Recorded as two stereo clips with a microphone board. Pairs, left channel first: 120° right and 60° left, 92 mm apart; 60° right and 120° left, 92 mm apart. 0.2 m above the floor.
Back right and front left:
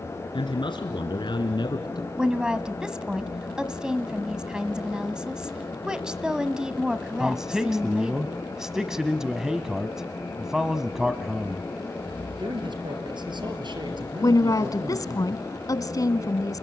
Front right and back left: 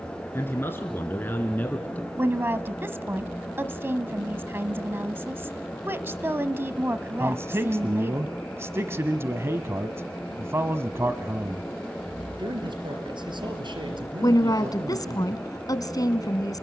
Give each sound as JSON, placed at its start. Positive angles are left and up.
{"t": 0.3, "sound": "a man speaking", "azimuth_deg": -125, "distance_m": 2.5}
{"t": 2.2, "sound": "a woman speaking", "azimuth_deg": 130, "distance_m": 1.2}
{"t": 7.2, "sound": "a man speaking", "azimuth_deg": 140, "distance_m": 1.1}
{"t": 12.4, "sound": "a man speaking", "azimuth_deg": 90, "distance_m": 4.0}
{"t": 14.2, "sound": "a woman speaking", "azimuth_deg": -90, "distance_m": 1.5}